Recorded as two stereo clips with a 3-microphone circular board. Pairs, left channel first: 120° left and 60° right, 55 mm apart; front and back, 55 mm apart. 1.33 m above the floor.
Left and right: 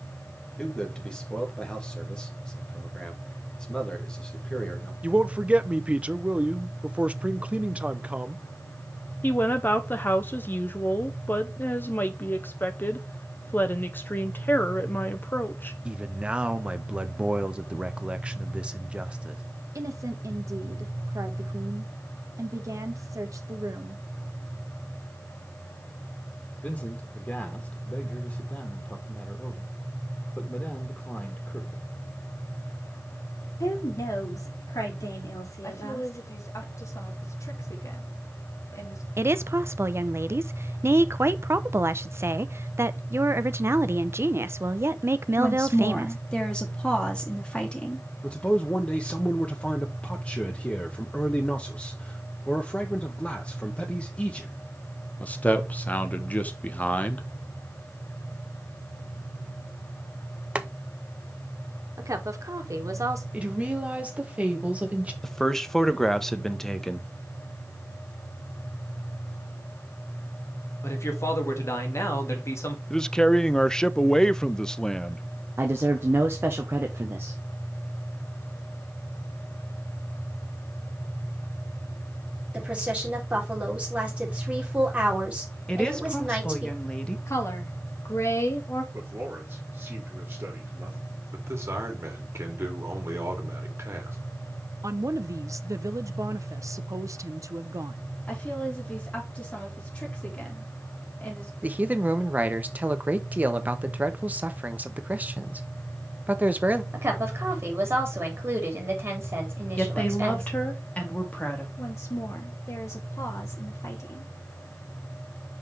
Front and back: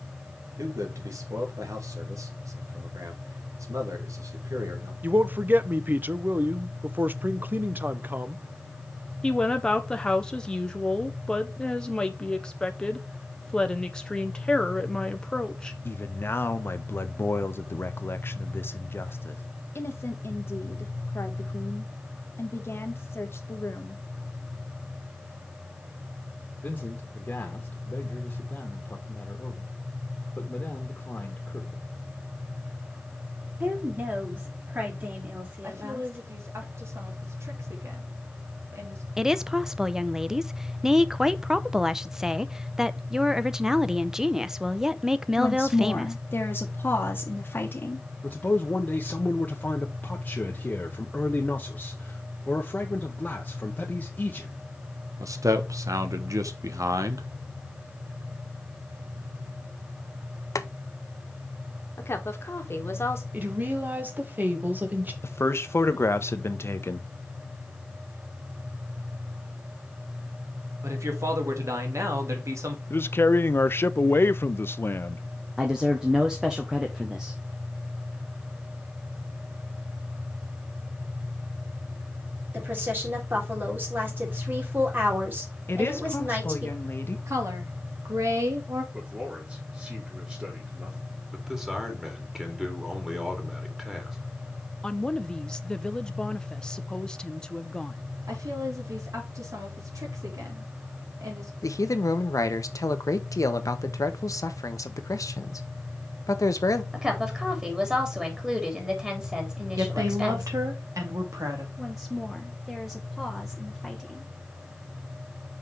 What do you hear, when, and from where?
0.6 s a man speaking: 165° right, 2.5 m
5.0 s a man speaking: 125° right, 0.6 m
9.2 s a woman speaking: 75° left, 0.7 m
15.8 s a man speaking: 5° left, 0.6 m
19.8 s a woman speaking: 40° right, 1.2 m
26.6 s a man speaking: 60° left, 1.4 m
33.6 s a woman speaking: 125° left, 3 m
35.6 s a woman speaking: 145° left, 2.5 m
39.2 s a woman speaking: 100° right, 0.6 m
45.4 s a woman speaking: 50° left, 1.2 m
48.2 s a man speaking: 55° left, 1.0 m
55.2 s a man speaking: 175° right, 1.2 m
60.5 s boiling: 10° left, 0.7 m
62.0 s a woman speaking: 40° right, 1.6 m
63.3 s a woman speaking: 125° right, 1.9 m
65.2 s a man speaking: 40° left, 0.9 m
70.8 s a man speaking: 155° left, 2.5 m
72.9 s a man speaking: 45° left, 0.5 m
75.6 s a man speaking: 100° right, 1.0 m
82.5 s a woman speaking: 125° right, 3 m
85.7 s a woman speaking: 45° left, 1.1 m
87.3 s a woman speaking: 155° left, 2.5 m
88.9 s a man speaking: 105° right, 3 m
91.3 s a man speaking: 100° right, 3 m
94.8 s a woman speaking: 75° right, 0.6 m
98.3 s a woman speaking: 170° right, 4 m
101.6 s a man speaking: straight ahead, 1.0 m
106.9 s a woman speaking: 105° right, 3.5 m
109.8 s a woman speaking: 175° right, 2.5 m
111.8 s a woman speaking: 95° left, 1.0 m